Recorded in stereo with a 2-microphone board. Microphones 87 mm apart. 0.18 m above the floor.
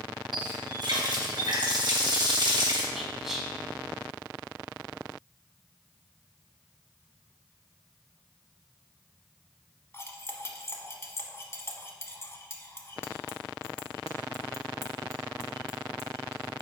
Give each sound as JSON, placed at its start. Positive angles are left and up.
{"t": 0.3, "sound": "a running tap", "side_deg": -55, "distance_m": 2.0}
{"t": 2.9, "sound": "whispering", "side_deg": -5, "distance_m": 1.1}
{"t": 9.9, "sound": "cutlery clinking", "side_deg": 30, "distance_m": 0.8}